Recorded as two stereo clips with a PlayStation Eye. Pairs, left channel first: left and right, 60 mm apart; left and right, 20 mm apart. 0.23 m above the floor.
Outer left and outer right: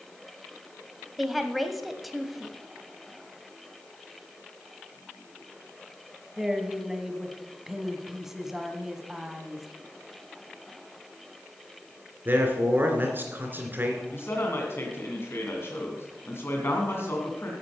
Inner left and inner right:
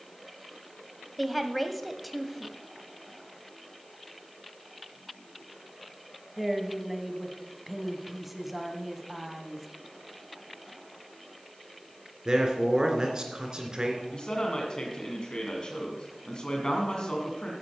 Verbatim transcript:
They had raised it two feet. There he lay with penny pieces on his eyes. Therefore, let's concentrate. You said I might take to any trade I chose, and so I bound myself with print.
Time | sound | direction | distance
1.2 | a woman speaking | centre (ahead or behind) | 0.9 m
6.4 | a woman speaking | 5° right (ahead or behind) | 1.4 m
12.2 | a man speaking | 35° right (ahead or behind) | 2.5 m
14.1 | a man speaking | 40° left (ahead or behind) | 2 m